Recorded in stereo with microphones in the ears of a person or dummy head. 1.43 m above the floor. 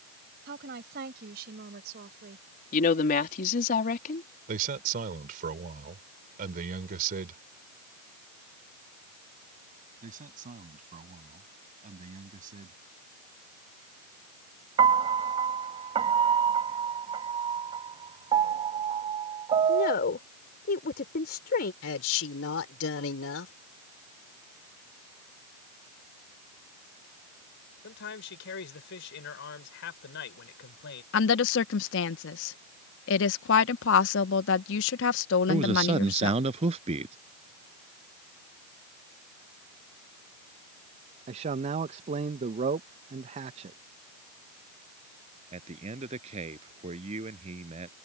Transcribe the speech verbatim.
How can I thank you, she murmured softly. You know the Matthewses, I reckon? They sat silent for a while, and the younger said... They sat silent for a while, and the younger said... No, it would have been strange. Had she not done enough? Sometimes she carries the fish in her arms half the night when it complains. Under the circumstances, it is quite impossible that you should have stolen the money yourself. There was a sudden sound of hoofbeats. I shall now explain the rope and hatchet. At the end of the cave where you and he met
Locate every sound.
0.5 s a woman speaking: 65° right (ahead or behind)
2.7 s a woman speaking: 45° left (ahead or behind)
4.5 s a man speaking: 55° right (ahead or behind)
10.0 s a man speaking: 40° right (ahead or behind)
14.8 s a piano: 25° right (ahead or behind)
19.7 s a woman speaking: 60° left (ahead or behind)
21.8 s a man speaking: 75° left (ahead or behind)
27.8 s a man speaking: 70° left (ahead or behind)
31.1 s a woman speaking: 70° left (ahead or behind)
35.5 s a man speaking: 40° right (ahead or behind)
41.3 s a man speaking: 45° right (ahead or behind)
45.5 s a man speaking: 40° right (ahead or behind)